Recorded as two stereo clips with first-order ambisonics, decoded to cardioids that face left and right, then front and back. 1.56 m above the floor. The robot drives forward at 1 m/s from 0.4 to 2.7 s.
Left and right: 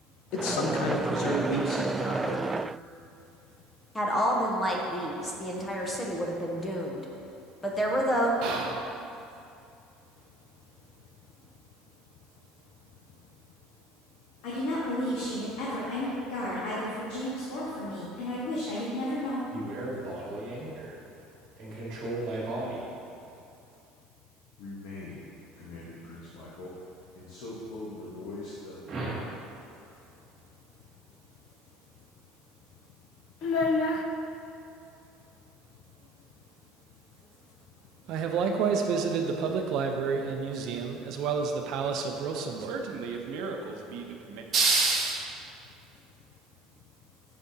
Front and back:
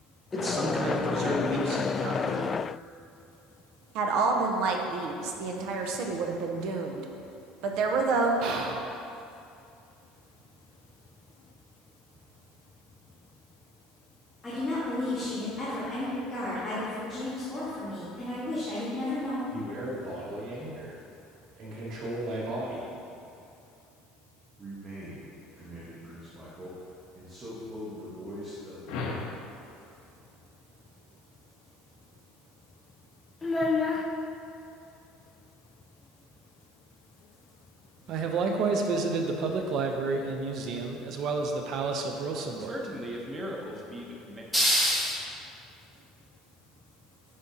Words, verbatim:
It's some kind of preserved meat psychotic. Had all been like these, the entire city would have been doomed. But there were those. I cannot believe she had ever any regard either for James or for me, and I wish I had never known. Beware of bodily anger, and control thy body. Remain, commanded Prince Michael, and so flowed the voice of Mama. I have likewise visited the public library and museum, as well as the Palace of Rosenborg. Certainly, if miracles be the command.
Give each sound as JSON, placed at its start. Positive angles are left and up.
{"t": 0.3, "sound": "a man speaking", "azimuth_deg": 80, "distance_m": 0.8}
{"t": 4.0, "sound": "a woman speaking", "azimuth_deg": 170, "distance_m": 0.7}
{"t": 8.4, "sound": "whispering", "azimuth_deg": -135, "distance_m": 0.6}
{"t": 14.4, "sound": "a woman speaking", "azimuth_deg": 80, "distance_m": 1.3}
{"t": 19.5, "sound": "a man speaking", "azimuth_deg": -145, "distance_m": 2.0}
{"t": 24.6, "sound": "a man speaking", "azimuth_deg": 110, "distance_m": 1.1}
{"t": 28.9, "sound": "a whoosh", "azimuth_deg": -20, "distance_m": 0.9}
{"t": 33.4, "sound": "a child speaking", "azimuth_deg": 75, "distance_m": 0.6}
{"t": 38.1, "sound": "a man speaking", "azimuth_deg": -130, "distance_m": 0.6}
{"t": 42.6, "sound": "a man speaking", "azimuth_deg": -105, "distance_m": 0.7}
{"t": 44.5, "sound": "a hiss", "azimuth_deg": -95, "distance_m": 0.9}